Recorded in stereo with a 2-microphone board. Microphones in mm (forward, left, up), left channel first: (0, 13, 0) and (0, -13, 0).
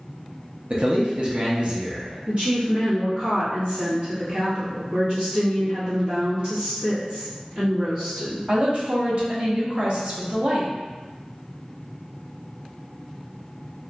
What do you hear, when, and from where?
0.7 s a man speaking: 40° right (ahead or behind), 0.6 m
2.3 s a woman speaking: 50° right (ahead or behind), 1.3 m
8.5 s a woman speaking: 50° right (ahead or behind), 0.8 m